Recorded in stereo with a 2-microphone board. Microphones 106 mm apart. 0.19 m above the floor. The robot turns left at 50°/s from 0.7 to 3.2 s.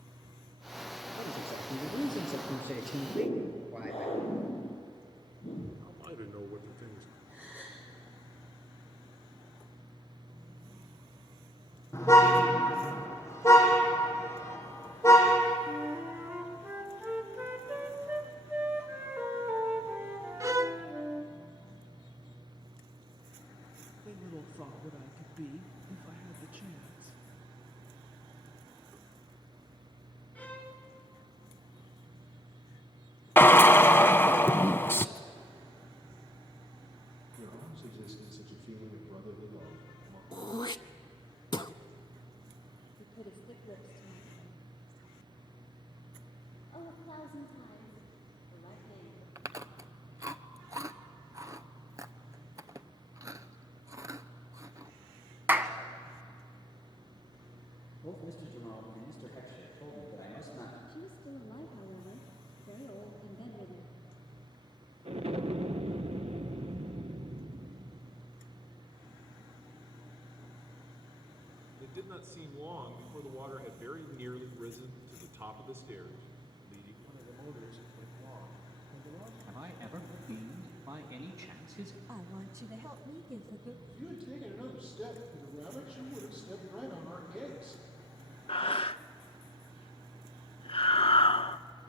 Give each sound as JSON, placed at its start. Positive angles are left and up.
{"t": 1.2, "sound": "a man speaking", "azimuth_deg": 90, "distance_m": 4.5}
{"t": 3.1, "sound": "a whoosh", "side_deg": 75, "distance_m": 6.0}
{"t": 5.8, "sound": "a man speaking", "side_deg": -45, "distance_m": 1.8}
{"t": 7.3, "sound": "a gasp", "side_deg": -15, "distance_m": 6.0}
{"t": 11.9, "sound": "a car horn", "side_deg": 25, "distance_m": 4.5}
{"t": 15.7, "sound": "a flute", "side_deg": -20, "distance_m": 3.0}
{"t": 20.4, "sound": "a violin", "side_deg": -30, "distance_m": 0.6}
{"t": 24.1, "sound": "a woman speaking", "side_deg": -15, "distance_m": 2.5}
{"t": 30.4, "sound": "a violin", "side_deg": 15, "distance_m": 3.0}
{"t": 33.4, "sound": "a drill", "side_deg": 20, "distance_m": 0.8}
{"t": 37.4, "sound": "a man speaking", "side_deg": -60, "distance_m": 7.0}
{"t": 40.3, "sound": "throat clearing", "side_deg": 45, "distance_m": 0.8}
{"t": 43.0, "sound": "a woman speaking", "side_deg": 45, "distance_m": 6.0}
{"t": 46.7, "sound": "a woman speaking", "side_deg": 60, "distance_m": 7.5}
{"t": 49.4, "sound": "chewing", "side_deg": -30, "distance_m": 0.6}
{"t": 55.5, "sound": "a clap", "side_deg": -20, "distance_m": 1.5}
{"t": 58.0, "sound": "a man speaking", "side_deg": 30, "distance_m": 7.0}
{"t": 60.9, "sound": "a woman speaking", "side_deg": 55, "distance_m": 2.5}
{"t": 65.0, "sound": "an explosion", "side_deg": -75, "distance_m": 0.7}
{"t": 71.8, "sound": "a man speaking", "side_deg": -25, "distance_m": 1.4}
{"t": 77.0, "sound": "a man speaking", "side_deg": -40, "distance_m": 3.5}
{"t": 79.5, "sound": "a man speaking", "side_deg": -35, "distance_m": 1.5}
{"t": 82.1, "sound": "a woman speaking", "side_deg": -30, "distance_m": 1.1}
{"t": 83.8, "sound": "a man speaking", "side_deg": -10, "distance_m": 7.0}
{"t": 88.5, "sound": "breathing", "side_deg": 65, "distance_m": 0.5}